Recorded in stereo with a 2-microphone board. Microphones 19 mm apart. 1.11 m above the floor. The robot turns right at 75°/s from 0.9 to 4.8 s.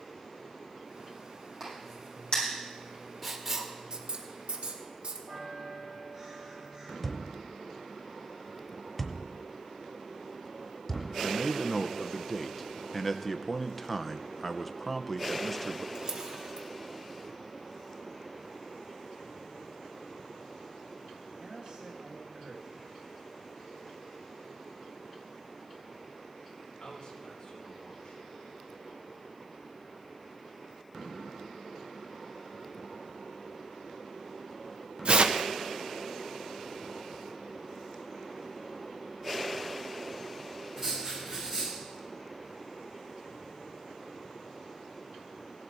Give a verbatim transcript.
I made the note of the date, and at the appointed time, I was promptly at Mister B-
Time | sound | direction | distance
1.6 | a crack | 15° right (ahead or behind) | 9 m
3.2 | writing | 10° left (ahead or behind) | 1.5 m
5.3 | a bell | 30° right (ahead or behind) | 8.5 m
7.0 | a thud | 15° left (ahead or behind) | 1.0 m
11.2 | a man speaking | centre (ahead or behind) | 0.8 m
15.9 | a camera shutter | 35° right (ahead or behind) | 1.4 m
21.4 | a man speaking | 55° right (ahead or behind) | 1.8 m
26.8 | a man speaking | 35° left (ahead or behind) | 4 m
35.0 | tearing paper | 65° right (ahead or behind) | 0.7 m
40.8 | writing | 25° right (ahead or behind) | 9 m